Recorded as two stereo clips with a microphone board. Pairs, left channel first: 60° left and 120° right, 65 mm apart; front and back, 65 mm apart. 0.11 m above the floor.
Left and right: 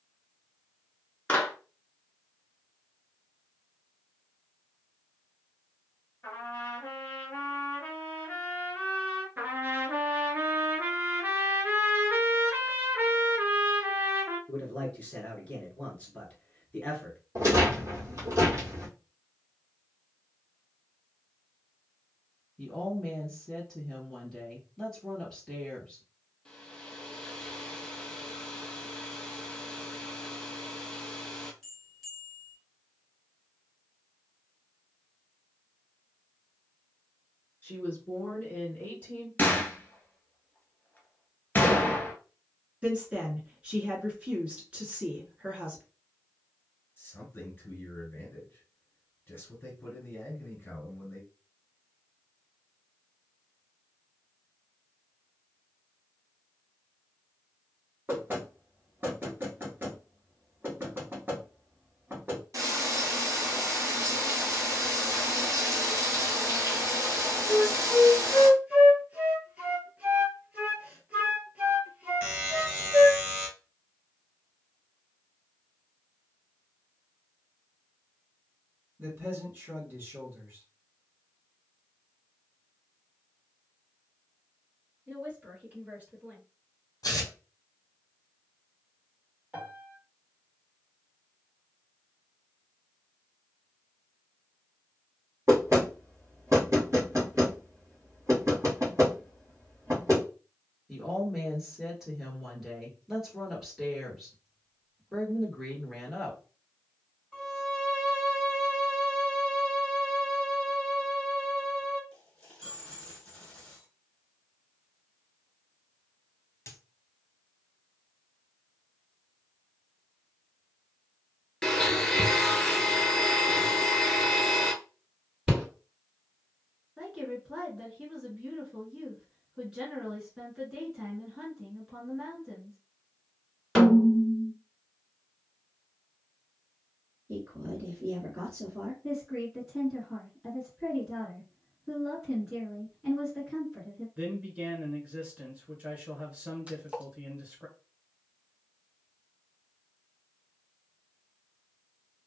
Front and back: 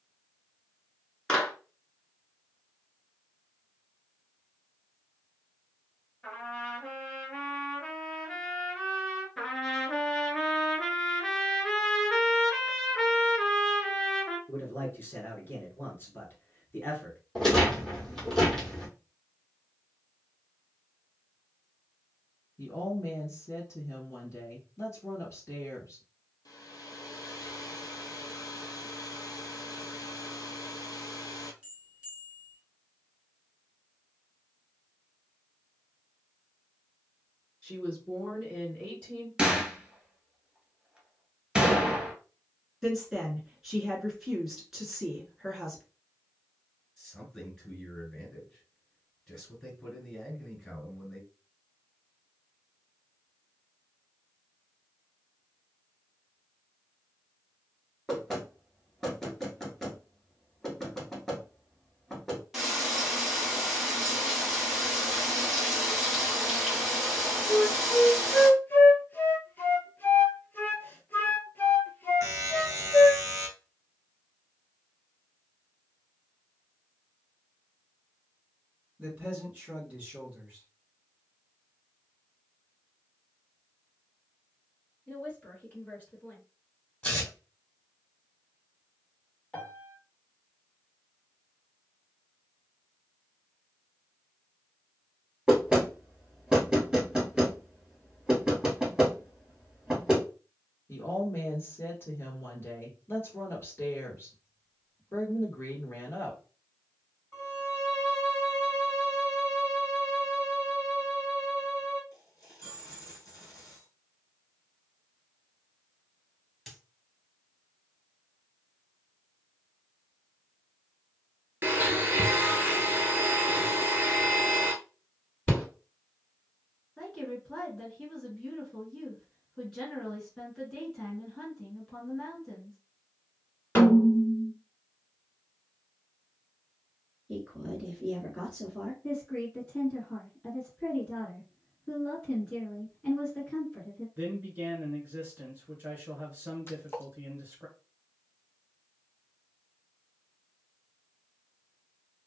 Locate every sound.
1.3 s a clap: 50° left, 1.1 m
6.2 s a trumpet: 60° left, 1.8 m
9.4 s a trumpet: 80° right, 0.6 m
14.5 s a man speaking: 10° left, 1.2 m
17.4 s a rattle: 80° right, 1.3 m
22.6 s a woman speaking: 25° right, 1.9 m
26.4 s a hair dryer: 15° right, 0.5 m
31.6 s a bell: 145° left, 1.4 m
37.6 s a woman speaking: 40° left, 1.4 m
39.4 s a gunshot: 105° left, 0.9 m
42.8 s a woman speaking: 95° right, 1.1 m
47.0 s a man speaking: 60° left, 1.9 m
58.1 s knocking: 80° right, 1.3 m
62.5 s frying: 100° right, 1.4 m
67.5 s a flute: 55° right, 0.8 m
72.2 s a buzzer: 170° right, 1.1 m
79.0 s a man speaking: 125° right, 1.8 m
85.1 s a woman speaking: 60° right, 1.6 m
87.0 s tearing paper: 70° left, 1.1 m
89.5 s a piano: 65° right, 1.9 m
95.5 s knocking: 100° right, 1.6 m
100.9 s a woman speaking: 35° right, 1.5 m
107.3 s a violin: 20° right, 1.9 m
112.1 s a dropped coin: 15° right, 1.7 m
116.7 s a dropped coin: 85° left, 1.0 m
121.6 s a blender: 140° left, 0.6 m
125.5 s a rattle: 50° right, 2 m
127.0 s a woman speaking: 60° right, 1.1 m
133.8 s a snare drum: 25° right, 1.9 m
137.3 s a woman speaking: 105° right, 1.9 m
139.0 s a woman speaking: 40° right, 1.5 m
144.2 s a man speaking: 155° right, 1.4 m
146.7 s a splash: 50° right, 1.0 m